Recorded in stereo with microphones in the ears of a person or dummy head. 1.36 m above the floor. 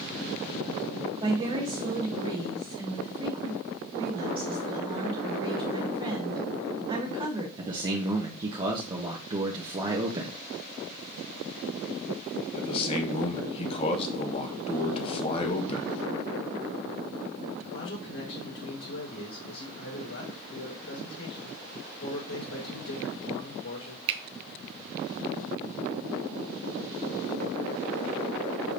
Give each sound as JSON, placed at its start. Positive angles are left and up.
{"t": 1.2, "sound": "a woman speaking", "side_deg": -25, "distance_m": 2.5}
{"t": 7.6, "sound": "a man speaking", "side_deg": -25, "distance_m": 1.1}
{"t": 12.6, "sound": "a man speaking", "side_deg": 30, "distance_m": 1.3}
{"t": 17.6, "sound": "a man speaking", "side_deg": 65, "distance_m": 5.5}
{"t": 24.1, "sound": "a finger snap", "side_deg": -30, "distance_m": 0.7}